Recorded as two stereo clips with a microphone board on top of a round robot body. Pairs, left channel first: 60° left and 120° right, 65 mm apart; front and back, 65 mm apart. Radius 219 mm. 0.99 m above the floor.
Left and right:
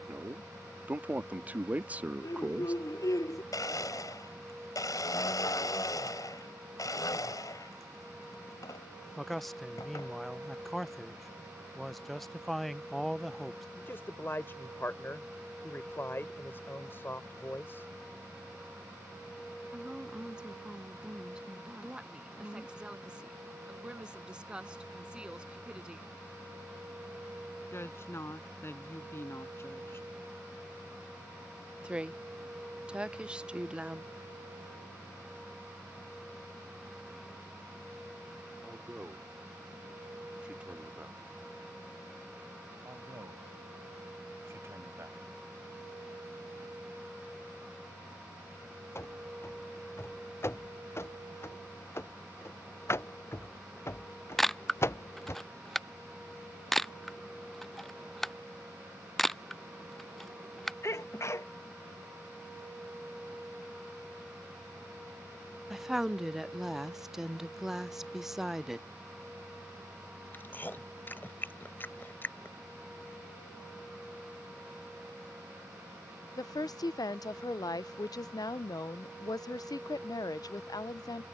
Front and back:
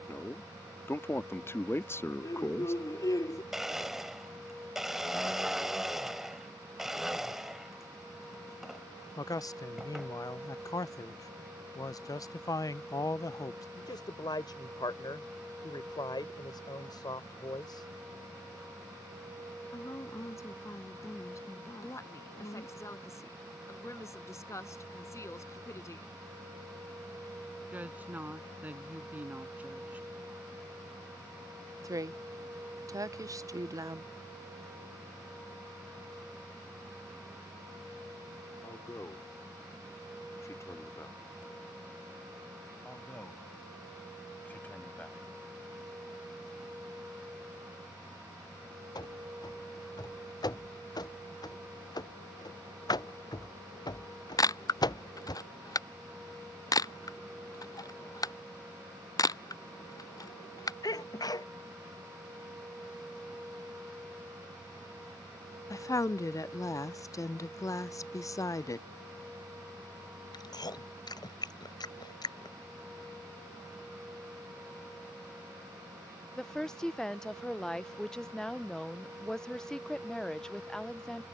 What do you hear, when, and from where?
0.1 s a man speaking: 55° right; by 2.8 s 50° right
2.2 s a man speaking: 30° left
3.5 s a blender: 95° left
9.2 s a man speaking: 25° right
13.8 s a man speaking: straight ahead
19.7 s a woman speaking: 40° right
21.8 s a woman speaking: 40° right
27.7 s a woman speaking: 115° left
31.8 s a woman speaking: 170° left
38.6 s a man speaking: 45° right
42.9 s a man speaking: 65° right
49.0 s running footsteps: 10° left
54.4 s a camera shutter: 25° right
60.8 s a sneeze: 15° left
65.7 s a woman speaking: 35° right
70.3 s chewing: straight ahead
76.4 s a woman speaking: 80° left